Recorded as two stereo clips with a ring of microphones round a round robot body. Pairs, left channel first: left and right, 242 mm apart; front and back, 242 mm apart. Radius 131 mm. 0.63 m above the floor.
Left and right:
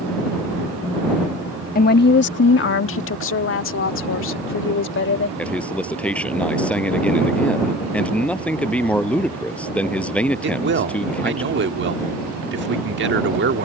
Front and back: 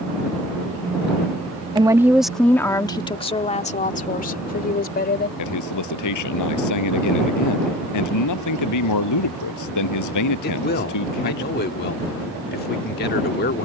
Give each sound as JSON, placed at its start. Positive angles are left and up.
{"t": 1.8, "sound": "a woman speaking", "azimuth_deg": 120}
{"t": 5.4, "sound": "a man speaking", "azimuth_deg": 5}
{"t": 10.4, "sound": "a man speaking", "azimuth_deg": -50}